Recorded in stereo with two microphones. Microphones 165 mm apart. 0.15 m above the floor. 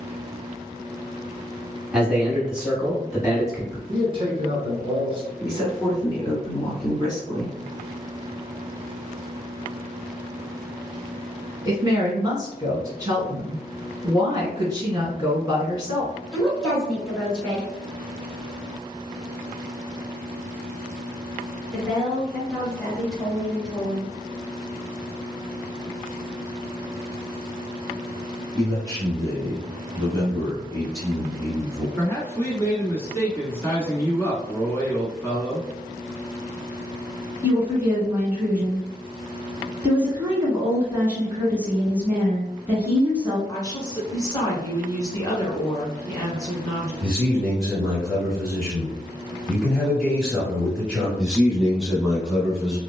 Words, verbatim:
As they entered the circle, the bandits could. He had taken out them walls. He set forth in the open, walking briskly. If Mary must go to Cheltenham, why could she not go by herself? And what does make the road tread? The bell kept on sadly tolling and tolling. Election Day, November eighteen eighty-four. Perhaps we made a mistake in sizing you up, Roy, old fellow. You will forgive my intrusion. There was a kind of old-fashioned courtesy in his manner that he himself... I shall sit beside you and use the other oar, he answered not. This evening, said my clever physician, you can have a gay supper with the charm. This evening, said my clever physician.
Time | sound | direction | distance
1.9 | a man speaking | 5° right (ahead or behind) | 1.3 m
3.9 | a man speaking | 30° right (ahead or behind) | 1.2 m
5.4 | a woman speaking | 25° left (ahead or behind) | 1.8 m
11.7 | a woman speaking | 25° right (ahead or behind) | 1.7 m
16.3 | a woman speaking | 5° left (ahead or behind) | 1.5 m
21.7 | a woman speaking | 25° left (ahead or behind) | 1.8 m
28.6 | a man speaking | 20° left (ahead or behind) | 1.5 m
32.0 | a man speaking | 15° left (ahead or behind) | 1.3 m
37.4 | a woman speaking | 10° right (ahead or behind) | 1.1 m
43.5 | a woman speaking | 20° left (ahead or behind) | 1.1 m
47.0 | a man speaking | 5° right (ahead or behind) | 1.8 m
51.2 | a man speaking | 5° right (ahead or behind) | 1.2 m